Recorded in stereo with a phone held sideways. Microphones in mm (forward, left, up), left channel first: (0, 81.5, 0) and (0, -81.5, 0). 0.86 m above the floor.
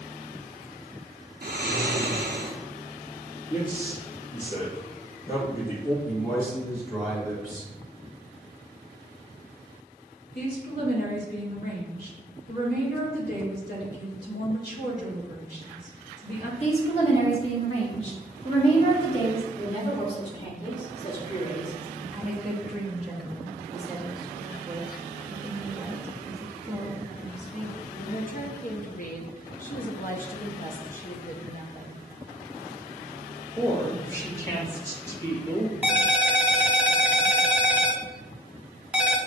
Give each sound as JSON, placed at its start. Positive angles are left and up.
{"t": 1.4, "sound": "snoring", "side_deg": -60, "distance_m": 0.7}
{"t": 3.5, "sound": "a man speaking", "side_deg": 55, "distance_m": 1.6}
{"t": 6.0, "sound": "a man speaking", "side_deg": 5, "distance_m": 1.7}
{"t": 10.3, "sound": "a woman speaking", "side_deg": 70, "distance_m": 1.9}
{"t": 16.6, "sound": "a woman speaking", "side_deg": 40, "distance_m": 1.3}
{"t": 19.6, "sound": "a woman speaking", "side_deg": 35, "distance_m": 1.4}
{"t": 22.0, "sound": "a woman speaking", "side_deg": -5, "distance_m": 1.0}
{"t": 28.0, "sound": "a woman speaking", "side_deg": 55, "distance_m": 0.8}
{"t": 33.6, "sound": "a woman speaking", "side_deg": 15, "distance_m": 1.1}
{"t": 35.8, "sound": "a ringtone", "side_deg": -10, "distance_m": 0.6}